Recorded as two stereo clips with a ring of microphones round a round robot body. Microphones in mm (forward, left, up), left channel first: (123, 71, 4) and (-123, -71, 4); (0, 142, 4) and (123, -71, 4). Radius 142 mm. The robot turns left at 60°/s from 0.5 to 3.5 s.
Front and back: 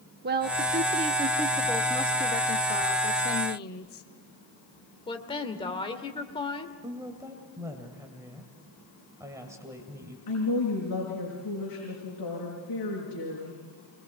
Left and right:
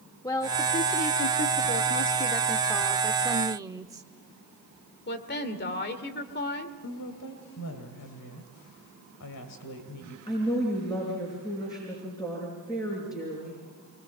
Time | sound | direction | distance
0.2 | a woman speaking | 175° right | 0.8 m
5.1 | a woman speaking | 95° left | 1.8 m
6.8 | a woman speaking | 130° left | 2 m
10.3 | a woman speaking | 45° left | 5 m